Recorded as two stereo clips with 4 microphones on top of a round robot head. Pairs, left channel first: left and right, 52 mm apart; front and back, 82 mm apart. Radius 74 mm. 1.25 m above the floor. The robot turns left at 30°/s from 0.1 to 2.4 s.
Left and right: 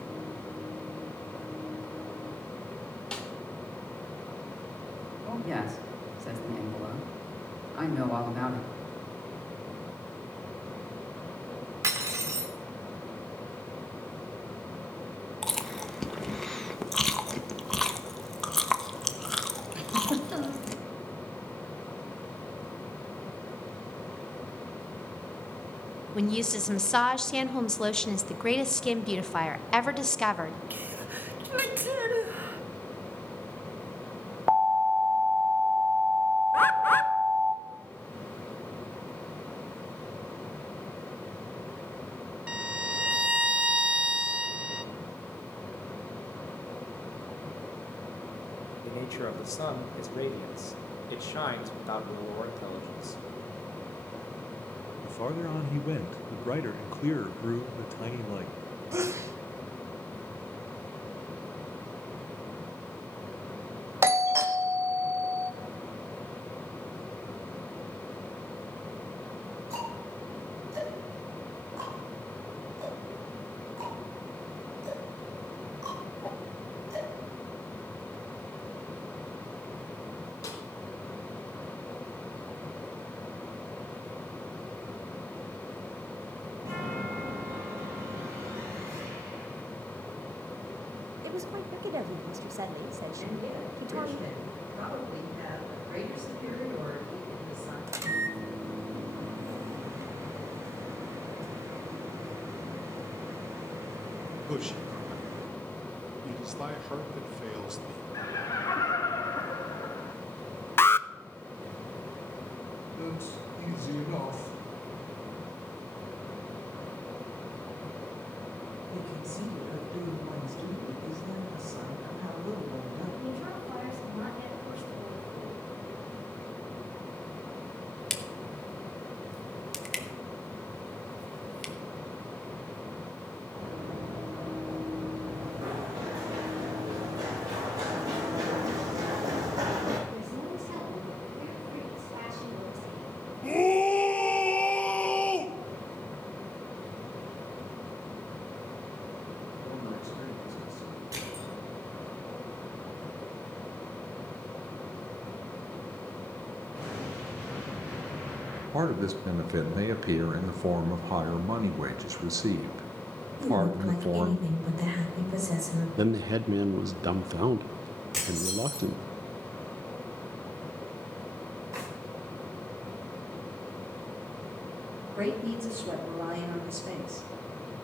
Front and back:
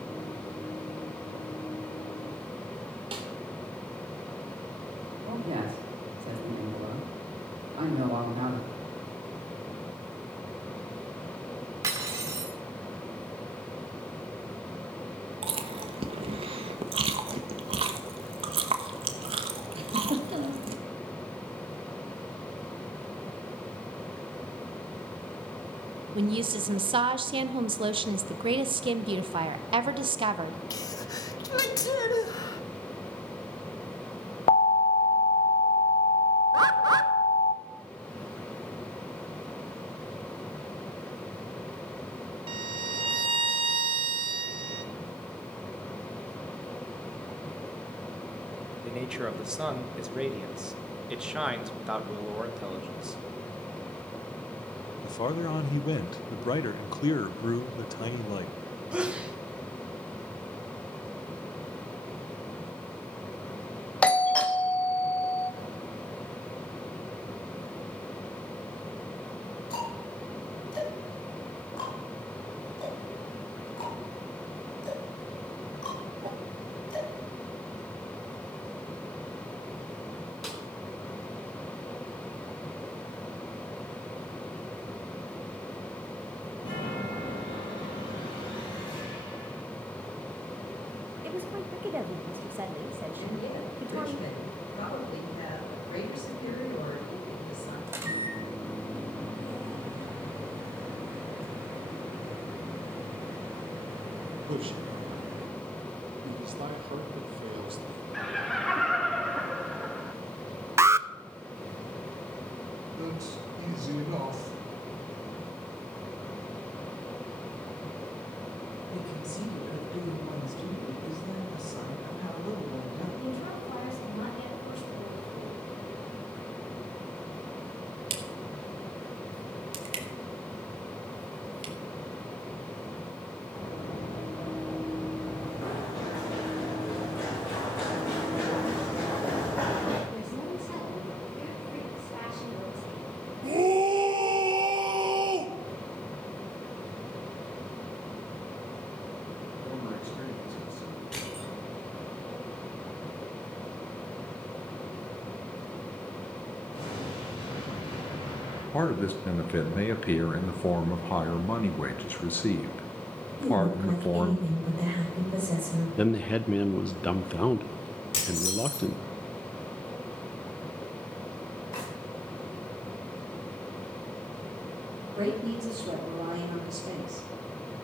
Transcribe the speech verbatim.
Oh, yes, says the envelope. I know all about it. When used as a massage, Sandholm's lotion is the greatest skin beautifier ever discovered. The nature of the sun is radiance. It shines without will or intelligence. The farther on he went, the brighter and clearer grew the tiny light. It was quite wicked of you, Mister Sedley, said she. And yet, Richmond probably have a greater superiority in the sun. Hush, it is thy heart that fails thee. That's easy enough. The conceit of doing one's duty is then a sign of how little one does. The internal fires have not yet pushed the world forward. There's no setting with clear creeks flashing over the sea. Part of this benefit may appear in the form of higher money wages received, part in the form but the happy possessor. Then the headman was dumbfounded and reluctant. Great beads of sweat were lying on his face.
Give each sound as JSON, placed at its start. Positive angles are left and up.
{"t": 3.1, "sound": "a snare drum", "azimuth_deg": 165, "distance_m": 2.5}
{"t": 5.2, "sound": "a man speaking", "azimuth_deg": 180, "distance_m": 3.5}
{"t": 11.8, "sound": "cutlery clinking", "azimuth_deg": -120, "distance_m": 2.0}
{"t": 15.4, "sound": "chewing", "azimuth_deg": 175, "distance_m": 1.1}
{"t": 19.8, "sound": "a giggle", "azimuth_deg": -155, "distance_m": 1.5}
{"t": 26.1, "sound": "a woman speaking", "azimuth_deg": 170, "distance_m": 0.9}
{"t": 30.7, "sound": "a sneeze", "azimuth_deg": -40, "distance_m": 0.9}
{"t": 34.5, "sound": "an alarm", "azimuth_deg": -10, "distance_m": 0.5}
{"t": 36.5, "sound": "a bird", "azimuth_deg": 140, "distance_m": 0.6}
{"t": 42.5, "sound": "a violin", "azimuth_deg": -160, "distance_m": 0.8}
{"t": 48.8, "sound": "a man speaking", "azimuth_deg": 95, "distance_m": 1.2}
{"t": 55.0, "sound": "a man speaking", "azimuth_deg": 35, "distance_m": 0.6}
{"t": 58.9, "sound": "a sneeze", "azimuth_deg": -105, "distance_m": 1.1}
{"t": 64.0, "sound": "a doorbell", "azimuth_deg": -75, "distance_m": 1.4}
{"t": 69.7, "sound": "ticking", "azimuth_deg": -45, "distance_m": 6.5}
{"t": 76.2, "sound": "a whoosh", "azimuth_deg": 155, "distance_m": 2.0}
{"t": 80.4, "sound": "a snare drum", "azimuth_deg": 90, "distance_m": 3.5}
{"t": 86.6, "sound": "a chime", "azimuth_deg": -40, "distance_m": 6.5}
{"t": 91.2, "sound": "a woman speaking", "azimuth_deg": -110, "distance_m": 1.0}
{"t": 93.2, "sound": "a woman speaking", "azimuth_deg": -30, "distance_m": 6.5}
{"t": 97.9, "sound": "a microwave", "azimuth_deg": -115, "distance_m": 1.6}
{"t": 104.5, "sound": "a man speaking", "azimuth_deg": -165, "distance_m": 1.5}
{"t": 108.1, "sound": "laughter", "azimuth_deg": 85, "distance_m": 2.5}
{"t": 110.8, "sound": "an alarm", "azimuth_deg": 125, "distance_m": 0.6}
{"t": 113.0, "sound": "a man speaking", "azimuth_deg": 125, "distance_m": 2.5}
{"t": 118.9, "sound": "a woman speaking", "azimuth_deg": -50, "distance_m": 9.5}
{"t": 123.2, "sound": "a woman speaking", "azimuth_deg": -20, "distance_m": 8.0}
{"t": 128.1, "sound": "a crack", "azimuth_deg": 175, "distance_m": 1.8}
{"t": 133.6, "sound": "running footsteps", "azimuth_deg": -60, "distance_m": 6.5}
{"t": 140.1, "sound": "a woman speaking", "azimuth_deg": -80, "distance_m": 4.0}
{"t": 143.4, "sound": "a scream", "azimuth_deg": 155, "distance_m": 1.6}
{"t": 149.6, "sound": "a man speaking", "azimuth_deg": 65, "distance_m": 2.0}
{"t": 151.1, "sound": "crushing", "azimuth_deg": -85, "distance_m": 5.5}
{"t": 156.7, "sound": "an explosion", "azimuth_deg": -25, "distance_m": 7.0}
{"t": 158.7, "sound": "a man speaking", "azimuth_deg": -70, "distance_m": 0.9}
{"t": 163.4, "sound": "a woman speaking", "azimuth_deg": -110, "distance_m": 4.5}
{"t": 166.0, "sound": "a man speaking", "azimuth_deg": -80, "distance_m": 0.5}
{"t": 168.1, "sound": "dishes clattering", "azimuth_deg": 0, "distance_m": 9.0}
{"t": 171.7, "sound": "a drawer", "azimuth_deg": -55, "distance_m": 7.0}
{"t": 175.2, "sound": "a woman speaking", "azimuth_deg": -130, "distance_m": 2.5}